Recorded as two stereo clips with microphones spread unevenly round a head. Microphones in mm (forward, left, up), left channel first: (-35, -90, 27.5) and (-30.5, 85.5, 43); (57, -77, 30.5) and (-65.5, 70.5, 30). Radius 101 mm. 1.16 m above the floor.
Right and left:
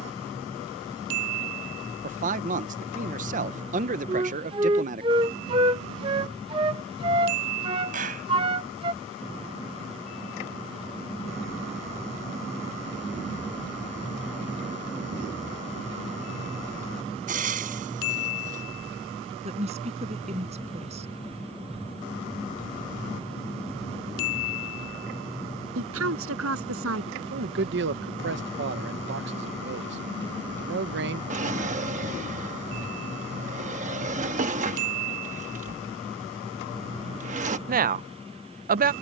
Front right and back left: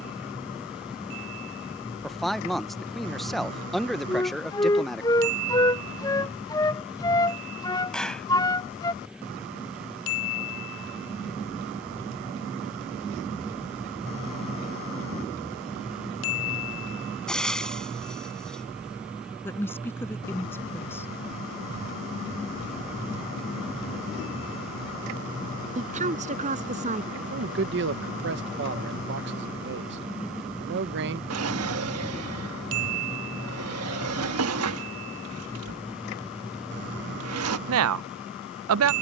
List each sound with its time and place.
2.0 s a man speaking: 40° left
4.1 s a flute: 20° left
7.9 s a clap: 35° left
17.3 s frying: 35° left
19.4 s a woman speaking: 30° left
25.8 s a woman speaking: 75° left
27.2 s a man speaking: 105° left
31.3 s a drawer: 135° left
37.7 s a woman speaking: 130° left